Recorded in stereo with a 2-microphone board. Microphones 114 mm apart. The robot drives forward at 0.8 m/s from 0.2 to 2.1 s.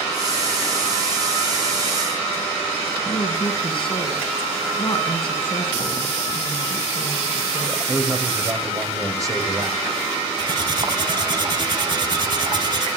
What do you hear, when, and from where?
3.0 s a woman speaking: 50° left (ahead or behind), 2 m
7.9 s a man speaking: 30° right (ahead or behind), 1.9 m
10.4 s cutlery clinking: 40° right (ahead or behind), 0.8 m